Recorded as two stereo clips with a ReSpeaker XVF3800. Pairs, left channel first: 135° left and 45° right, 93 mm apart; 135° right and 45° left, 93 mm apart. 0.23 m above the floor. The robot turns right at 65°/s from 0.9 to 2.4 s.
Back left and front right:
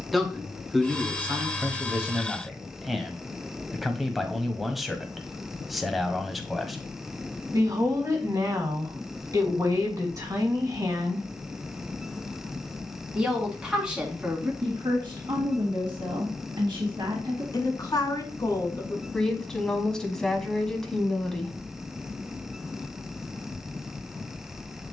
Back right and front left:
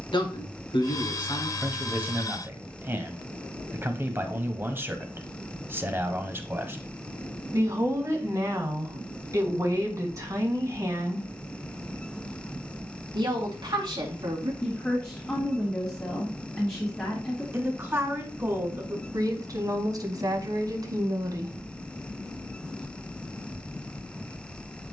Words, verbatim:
Duncan, who knew that silent prints would listen to nothing, and, accompanied by only one servant, set out on his quest. Behold it now. It waved a tiny hand. The old passion for Ricky perched on the windowsill, and she sat at the, in the claret gold of the breathed an almost exaggerated humility.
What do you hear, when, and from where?
0.1 s a man speaking: 135° right, 1.8 m; by 1.5 s 95° right, 1.8 m
1.6 s a man speaking: 5° right, 1.0 m; by 6.8 s 45° left, 1.0 m
7.5 s a woman speaking: straight ahead, 2 m
13.1 s a woman speaking: 35° left, 2.5 m
14.6 s a woman speaking: 70° right, 2.5 m
17.5 s a woman speaking: 100° left, 2 m
19.1 s a woman speaking: 55° left, 1.4 m